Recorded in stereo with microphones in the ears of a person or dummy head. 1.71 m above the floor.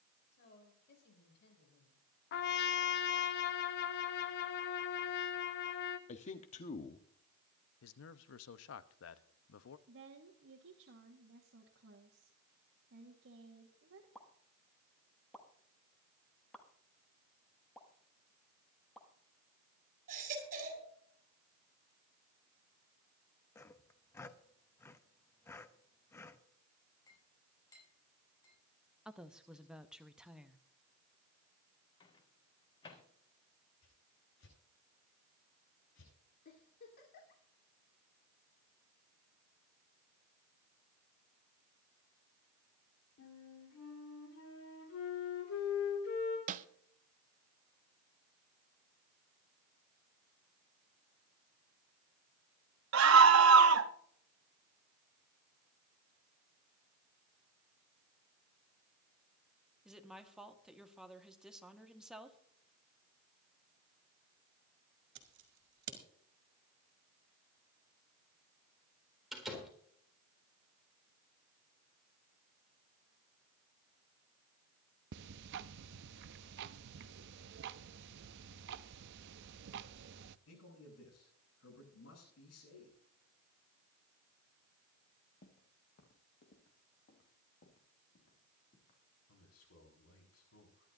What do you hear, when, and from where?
0.3 s a woman speaking: 65° left (ahead or behind), 6.5 m
2.3 s a trumpet: 55° left (ahead or behind), 1.1 m
6.1 s a man speaking: 40° left (ahead or behind), 0.9 m
7.8 s a man speaking: 70° left (ahead or behind), 0.8 m
9.9 s a woman speaking: 70° right (ahead or behind), 1.5 m
14.2 s a pop: centre (ahead or behind), 1.6 m
20.1 s a baby crying: 45° right (ahead or behind), 4.5 m
23.6 s sawing: 15° left (ahead or behind), 0.7 m
27.1 s a clink: 20° left (ahead or behind), 9.5 m
29.1 s a woman speaking: 5° right (ahead or behind), 0.6 m
32.0 s a microwave: 25° left (ahead or behind), 1.6 m
33.8 s a whoosh: 65° left (ahead or behind), 9.5 m
36.5 s a giggle: 50° left (ahead or behind), 3 m
43.2 s a flute: 75° left (ahead or behind), 3.5 m
46.5 s a snare drum: 45° right (ahead or behind), 0.7 m
52.9 s a scream: 70° right (ahead or behind), 0.9 m
59.9 s a woman speaking: 5° right (ahead or behind), 1.5 m
65.2 s scissors: 60° right (ahead or behind), 2 m
69.3 s a door slam: centre (ahead or behind), 4 m
75.1 s ticking: 65° right (ahead or behind), 0.5 m
80.5 s a man speaking: 85° left, 9 m
85.4 s footsteps: 35° left (ahead or behind), 2 m; by 89.0 s 40° left (ahead or behind), 4.5 m
89.3 s a man speaking: 85° left, 5 m